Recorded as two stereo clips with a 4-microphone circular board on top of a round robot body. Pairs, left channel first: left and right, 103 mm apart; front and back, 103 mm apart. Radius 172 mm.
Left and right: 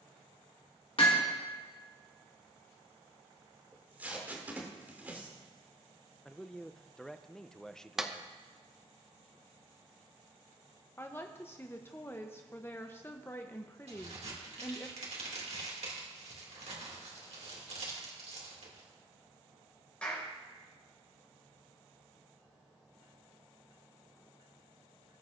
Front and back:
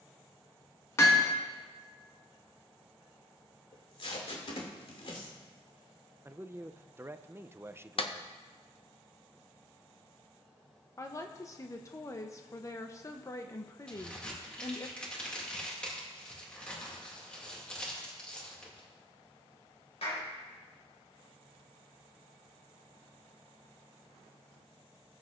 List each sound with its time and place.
1.0 s hammering: 60° left, 1.9 m
3.7 s tape being pulled: 15° right, 2.5 m
6.2 s a man speaking: 170° left, 0.7 m
8.0 s a clap: 5° right, 1.0 m
11.0 s a woman speaking: 35° left, 0.9 m
13.9 s a crack: 80° right, 2.5 m
20.0 s a clap: 15° left, 5 m